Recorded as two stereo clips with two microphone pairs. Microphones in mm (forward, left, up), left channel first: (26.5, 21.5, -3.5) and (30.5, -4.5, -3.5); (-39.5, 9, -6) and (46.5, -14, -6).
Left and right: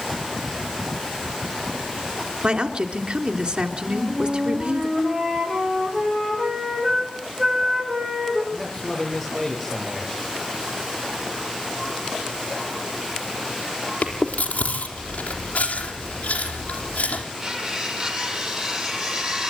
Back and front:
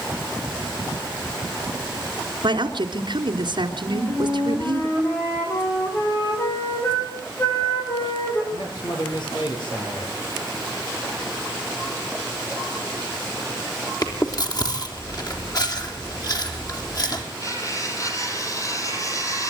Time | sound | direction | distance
2.4 | a woman speaking | 35° right | 3 m
3.9 | a flute | 135° right | 10 m
8.5 | a man speaking | 170° right | 6 m
14.0 | chewing | 120° left | 3.5 m
17.4 | cutlery clinking | 145° right | 5 m